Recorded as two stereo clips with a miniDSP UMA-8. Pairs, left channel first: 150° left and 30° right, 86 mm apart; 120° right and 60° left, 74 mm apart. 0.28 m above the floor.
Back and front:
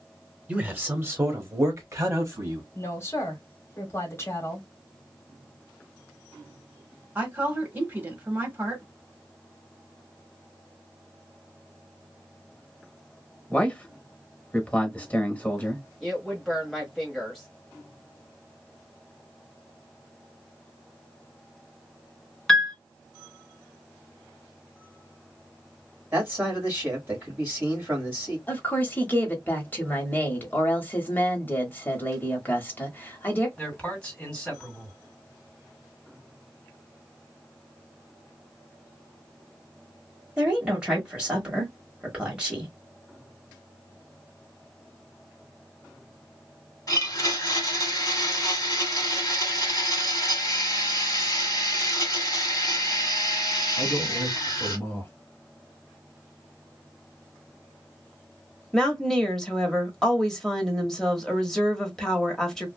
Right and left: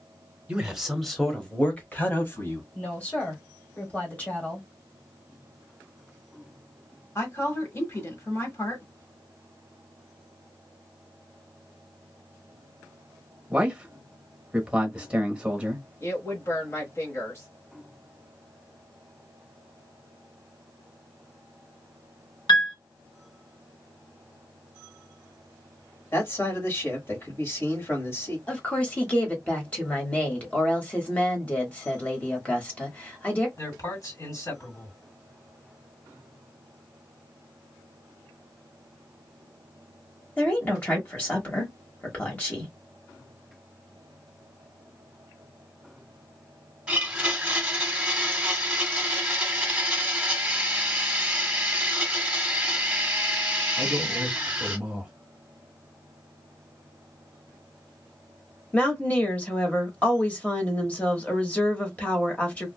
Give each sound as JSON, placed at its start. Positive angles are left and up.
{"t": 0.5, "sound": "a man speaking", "azimuth_deg": 15, "distance_m": 1.0}
{"t": 2.8, "sound": "a woman speaking", "azimuth_deg": 180, "distance_m": 1.4}
{"t": 7.2, "sound": "a woman speaking", "azimuth_deg": -85, "distance_m": 1.2}
{"t": 13.5, "sound": "a man speaking", "azimuth_deg": 110, "distance_m": 0.9}
{"t": 16.0, "sound": "a woman speaking", "azimuth_deg": -120, "distance_m": 1.1}
{"t": 22.5, "sound": "a piano", "azimuth_deg": -125, "distance_m": 1.0}
{"t": 26.1, "sound": "a man speaking", "azimuth_deg": -85, "distance_m": 1.7}
{"t": 28.5, "sound": "a woman speaking", "azimuth_deg": -170, "distance_m": 1.0}
{"t": 33.6, "sound": "a man speaking", "azimuth_deg": -135, "distance_m": 2.0}
{"t": 40.4, "sound": "a woman speaking", "azimuth_deg": -95, "distance_m": 1.3}
{"t": 46.9, "sound": "a blender", "azimuth_deg": 130, "distance_m": 1.1}
{"t": 53.8, "sound": "a man speaking", "azimuth_deg": 120, "distance_m": 1.4}
{"t": 58.7, "sound": "a woman speaking", "azimuth_deg": -135, "distance_m": 0.9}